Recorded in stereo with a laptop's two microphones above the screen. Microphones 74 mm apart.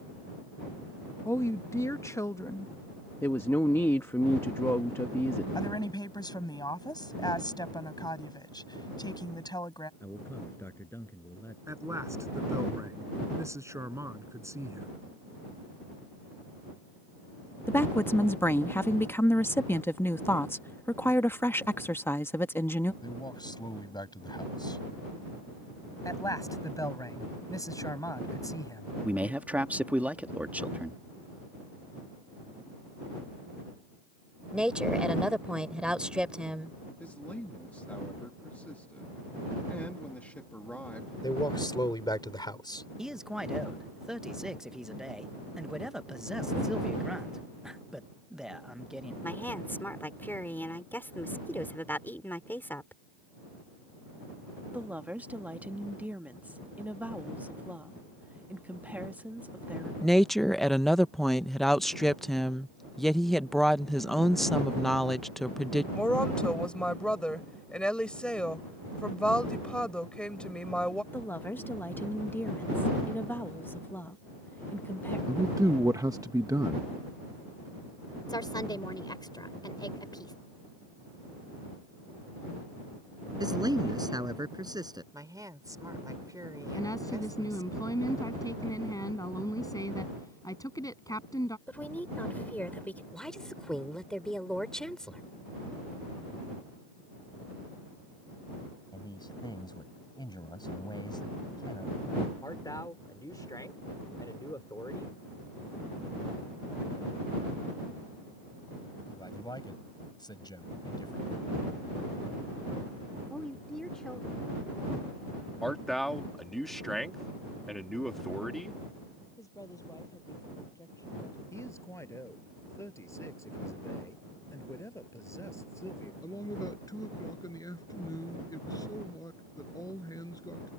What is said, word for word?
Oh, you dear children. There was no need for me to draw out a visit. Are there any papers from the office? asked Stepan Arkadyevich, taking the telegram. I will come if Doctor Duncan will let me. At last the bell rang. Missus Charmant could see him. The backwoodsman's brain, having become the recipient of new thoughts, required a fresh exercise of its ingenuity. They walked slowly back to the house. At last the bell rang. Missus Charmant could see him. We may have traps if we like it, Lord Chiltern. Nature, at another point, had outstripped him. His lameness, however, persisted, and when the ship arrived... They walked slowly back to the house. He is quite old, thirty-six if he's a day, and would ever possess Sylvia Grant. But there, I'm getting... My hands smart like fury, and I guess the mosquitoes have about eaten my face up. The lovers delight in endearments, in avowals of love, in comparisons of their... Nature, at another point, had outstripped him, yet he had broadened his own sum of knowledge to predict... Moronto was my brother, and Eliseo from Val di Pardo came to me, my wife... The lovers delight in endearments, in avowals of love, in comparison... We'll do what has to be done. It's our Sunday morning extra, an egg apiece. His lameness, however, persisted. My hands smart like fury. And as to this new employment I've taken in hand, I'll only say that I took it at Captain Doc... But we need not fear that we can... Why does the Queen let there be a Lord Chancellor? And these things would injure us in ways that we cannot... Art thou a new strength and a new authority? I'm glad you like it, said Jem indifferently. Oh, you dear children. Art thou a new strength and a new authority? His brother's wife had been affectionate. He is quite old, thirty-six if he's a day, and would ever possess Sylvia. Along about two o'clock in the afternoon, it was so hot that all hands got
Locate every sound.
1.2 s a woman speaking: 40° left (ahead or behind)
3.2 s a woman speaking: 35° left (ahead or behind)
5.5 s a woman speaking: 75° left (ahead or behind)
10.0 s a man speaking: 35° left (ahead or behind)
11.7 s a man speaking: 45° right (ahead or behind)
17.7 s a woman speaking: 30° left (ahead or behind)
23.0 s a man speaking: 80° left
26.1 s a man speaking: 55° left (ahead or behind)
29.0 s a man speaking: 20° right (ahead or behind)
34.5 s a woman speaking: 15° right (ahead or behind)
37.0 s a man speaking: 20° left (ahead or behind)
41.2 s a man speaking: 80° left
43.0 s a man speaking: 10° right (ahead or behind)
49.2 s a woman speaking: 25° left (ahead or behind)
54.7 s a woman speaking: 20° right (ahead or behind)
60.0 s a woman speaking: 5° left (ahead or behind)
65.9 s a woman speaking: 15° left (ahead or behind)
71.1 s a woman speaking: 30° left (ahead or behind)
75.3 s a man speaking: 55° right (ahead or behind)
78.3 s a woman speaking: 75° left (ahead or behind)
83.4 s a man speaking: 65° right (ahead or behind)
85.1 s a woman speaking: 55° right (ahead or behind)
86.7 s a woman speaking: 55° left (ahead or behind)
91.7 s a woman speaking: 25° left (ahead or behind)
93.1 s a woman speaking: 10° left (ahead or behind)
98.9 s a man speaking: 85° left
102.4 s a man speaking: 60° left (ahead or behind)
109.1 s a man speaking: 80° left
113.3 s a woman speaking: 10° left (ahead or behind)
115.6 s a man speaking: 5° left (ahead or behind)
119.4 s a woman speaking: 50° left (ahead or behind)
121.5 s a man speaking: 40° left (ahead or behind)
126.2 s a man speaking: 60° left (ahead or behind)